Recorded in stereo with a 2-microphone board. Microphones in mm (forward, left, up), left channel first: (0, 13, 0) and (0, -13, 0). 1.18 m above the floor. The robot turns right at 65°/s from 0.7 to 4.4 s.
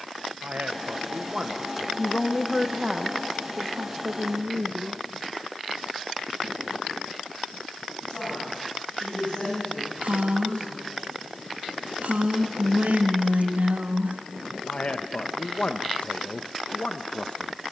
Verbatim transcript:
I had roughly one. You've only heard half, but half doesn't mean you. Pa, Pa, when will I know? I had but one potato, one croissant.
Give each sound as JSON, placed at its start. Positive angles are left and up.
{"t": 0.4, "sound": "a man speaking", "azimuth_deg": -70, "distance_m": 1.0}
{"t": 2.0, "sound": "a woman speaking", "azimuth_deg": 135, "distance_m": 0.7}
{"t": 8.0, "sound": "a woman speaking", "side_deg": 50, "distance_m": 8.5}
{"t": 10.0, "sound": "a woman speaking", "side_deg": -80, "distance_m": 1.4}
{"t": 14.7, "sound": "a man speaking", "side_deg": 50, "distance_m": 0.7}